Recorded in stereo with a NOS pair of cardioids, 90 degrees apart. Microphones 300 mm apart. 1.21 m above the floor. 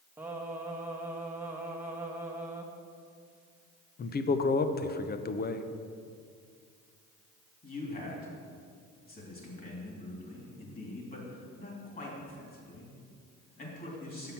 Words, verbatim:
When people grow up, they forget the way. You have, said his companion rudely, indeed, but not quite offensively, and put his cigar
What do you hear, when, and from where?
0.2 s singing: 5° right, 1.0 m
4.0 s a man speaking: 35° left, 0.7 m
7.6 s a man speaking: 30° left, 3 m